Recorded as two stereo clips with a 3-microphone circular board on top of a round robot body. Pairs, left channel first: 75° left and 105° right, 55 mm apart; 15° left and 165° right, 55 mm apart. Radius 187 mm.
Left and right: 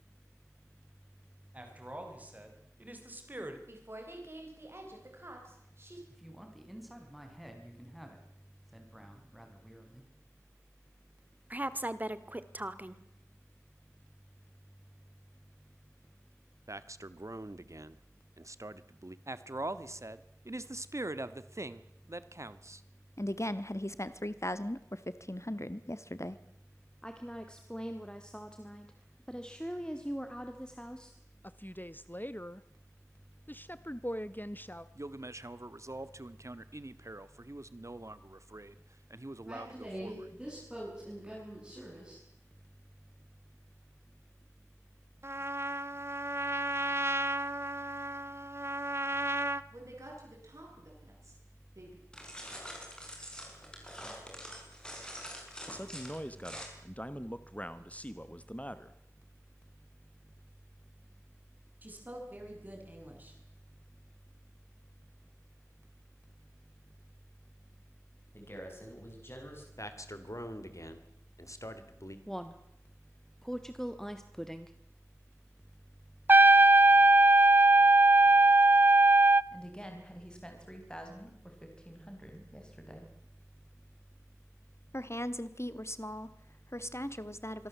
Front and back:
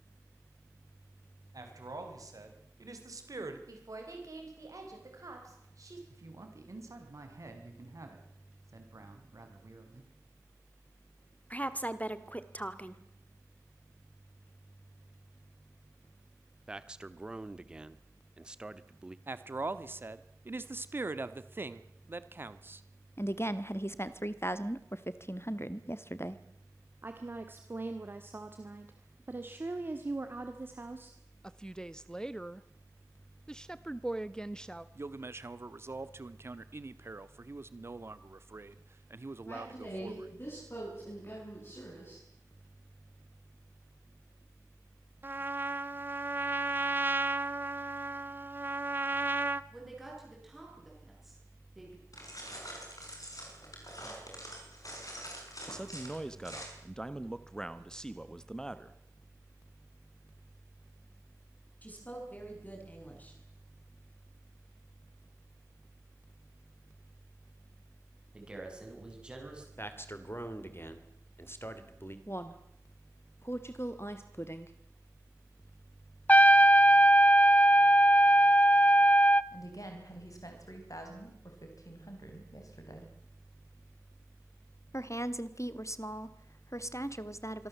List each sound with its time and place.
1.5 s a man speaking: 170° right, 5.5 m; by 3.6 s 160° right, 3 m
3.7 s a woman speaking: 150° right, 4.5 m
6.1 s a man speaking: 165° left, 4.5 m
11.5 s a woman speaking: 45° right, 1.7 m
16.7 s a man speaking: 90° right, 1.4 m
19.3 s a man speaking: 120° right, 1.4 m
23.2 s a woman speaking: 50° left, 1.2 m
27.0 s a woman speaking: 150° left, 2.0 m
31.4 s a woman speaking: 85° left, 1.0 m
35.0 s a man speaking: 125° right, 1.5 m
39.5 s a woman speaking: 30° right, 8 m
45.2 s a trumpet: 125° right, 1.1 m
49.7 s a woman speaking: 80° right, 9 m
52.1 s keys jangling: straight ahead, 6 m
55.7 s a man speaking: 75° left, 1.4 m
61.8 s a woman speaking: 45° right, 6 m
68.3 s a man speaking: 120° left, 6.5 m
69.8 s a man speaking: 60° left, 3 m
72.3 s a woman speaking: 5° right, 1.6 m
76.3 s a trumpet: 50° right, 0.6 m
79.5 s a woman speaking: straight ahead, 4 m
84.9 s a woman speaking: 40° left, 1.7 m